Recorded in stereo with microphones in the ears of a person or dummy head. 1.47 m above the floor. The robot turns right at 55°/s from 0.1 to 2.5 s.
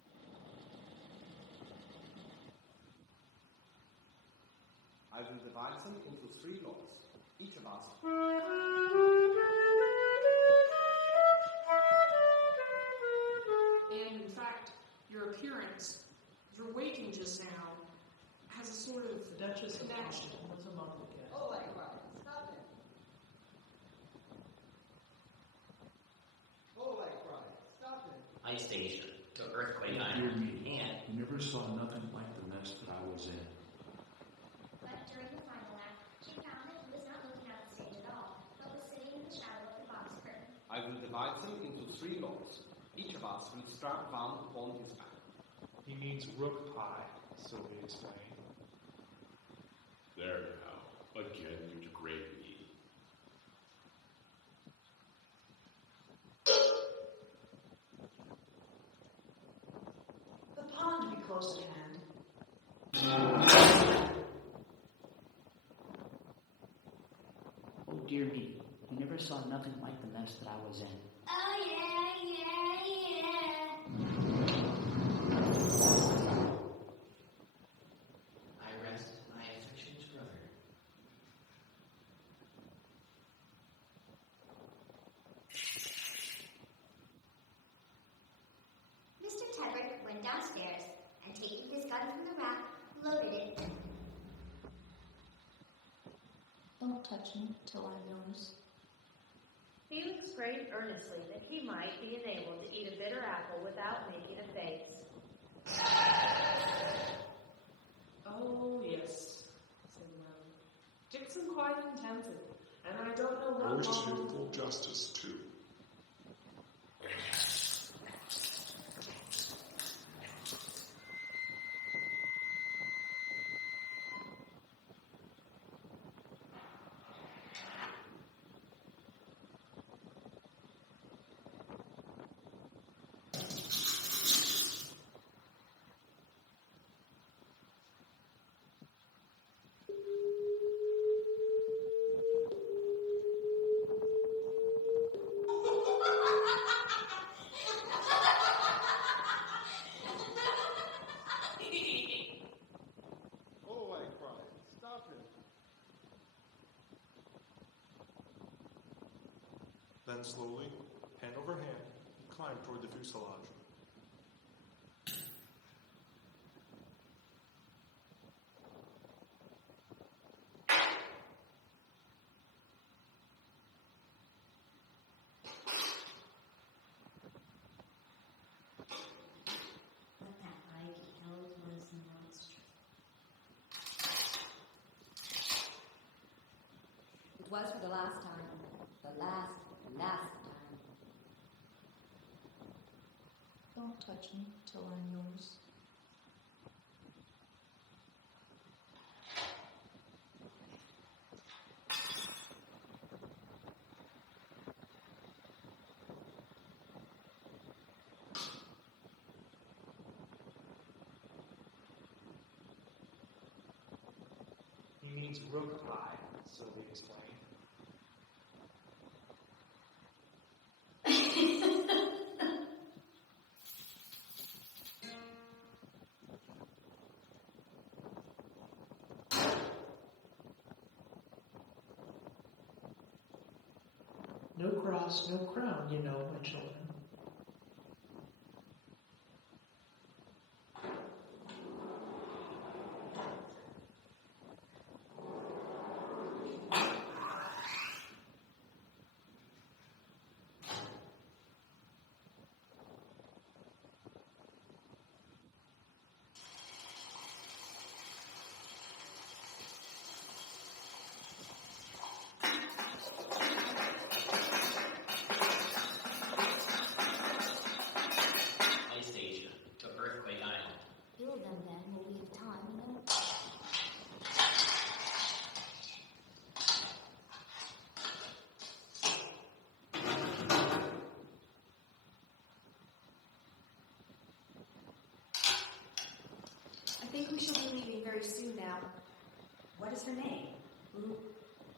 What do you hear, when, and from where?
5.1 s a man speaking: 15° right (ahead or behind), 0.8 m
8.0 s a flute: 45° left (ahead or behind), 0.5 m
13.9 s a woman speaking: 70° right (ahead or behind), 0.6 m
19.3 s a woman speaking: 70° left (ahead or behind), 0.9 m
21.3 s a man speaking: 80° left, 2 m
26.8 s a man speaking: 60° right (ahead or behind), 0.7 m
28.4 s a man speaking: 60° right (ahead or behind), 0.8 m
29.9 s a man speaking: 55° right (ahead or behind), 0.5 m
34.8 s a woman speaking: 50° right (ahead or behind), 1.2 m
40.7 s a man speaking: 10° left (ahead or behind), 0.8 m
45.9 s a man speaking: 25° right (ahead or behind), 0.5 m
50.2 s a man speaking: 40° left (ahead or behind), 0.7 m
56.5 s a cowbell: 55° left (ahead or behind), 2 m
60.6 s a woman speaking: 25° right (ahead or behind), 1.7 m
62.9 s a door slam: 40° left (ahead or behind), 1.9 m
67.9 s a man speaking: 25° left (ahead or behind), 0.6 m
71.3 s singing: 80° left, 2 m
73.9 s snoring: 55° right (ahead or behind), 1.4 m
75.5 s a whoosh: 25° right (ahead or behind), 1.7 m
78.6 s a man speaking: 85° left, 2 m
85.5 s keys jangling: 70° left (ahead or behind), 1.8 m
89.2 s a woman speaking: 80° right, 0.9 m
93.6 s an explosion: 80° right, 0.8 m
96.8 s a woman speaking: 75° left (ahead or behind), 0.9 m
99.9 s a woman speaking: 10° right (ahead or behind), 0.6 m
105.7 s a shout: 50° right (ahead or behind), 0.7 m
108.2 s a woman speaking: 60° left (ahead or behind), 1.0 m
113.6 s a man speaking: 25° right (ahead or behind), 0.5 m
117.0 s a running tap: 45° left (ahead or behind), 0.6 m
120.9 s a flute: 5° left (ahead or behind), 1.1 m
126.5 s a zipper: 75° left (ahead or behind), 2 m
133.3 s writing: 20° right (ahead or behind), 1.7 m
139.9 s an alarm: 30° left (ahead or behind), 0.7 m
145.5 s laughter: 65° left (ahead or behind), 0.8 m
151.6 s a giggle: 65° left (ahead or behind), 1.0 m
153.7 s a man speaking: 20° left (ahead or behind), 0.6 m
160.1 s a man speaking: 55° left (ahead or behind), 0.6 m
165.1 s a dropped coin: 15° left (ahead or behind), 1.3 m
170.7 s a clap: 45° right (ahead or behind), 0.6 m
175.4 s a drawer: 40° right (ahead or behind), 0.9 m
180.2 s a woman speaking: 65° left (ahead or behind), 2.0 m
183.7 s crushing: 40° right (ahead or behind), 1.6 m
187.4 s a woman speaking: 45° left (ahead or behind), 0.7 m
193.8 s a woman speaking: 75° left (ahead or behind), 0.8 m
198.9 s tearing paper: 60° right (ahead or behind), 1.2 m
201.9 s cutlery clinking: 10° right (ahead or behind), 0.7 m
208.3 s a snare drum: 80° left, 1.1 m
215.0 s a man speaking: 25° right (ahead or behind), 0.6 m
221.0 s a giggle: 50° left (ahead or behind), 1.1 m
223.6 s keys jangling: 65° left (ahead or behind), 1.8 m
225.0 s a guitar: 45° left (ahead or behind), 1.6 m
229.3 s a gunshot: 75° left (ahead or behind), 1.9 m
234.6 s a woman speaking: 55° left (ahead or behind), 0.7 m
240.8 s a sliding door: 35° left (ahead or behind), 1.6 m
247.1 s a zipper: 75° right (ahead or behind), 0.8 m
250.6 s a microwave: 45° left (ahead or behind), 1.3 m
256.4 s boiling: 45° left (ahead or behind), 0.9 m
262.4 s dishes clattering: 10° left (ahead or behind), 0.7 m
268.9 s a man speaking: 85° left, 2.0 m
271.2 s a woman speaking: 70° left (ahead or behind), 0.8 m
273.1 s knocking: 70° left (ahead or behind), 1.1 m
279.9 s a rattle: 70° left (ahead or behind), 1.9 m
285.3 s a camera shutter: 65° left (ahead or behind), 1.0 m
287.0 s a woman speaking: 20° left (ahead or behind), 0.7 m
289.8 s a woman speaking: 80° left, 1.2 m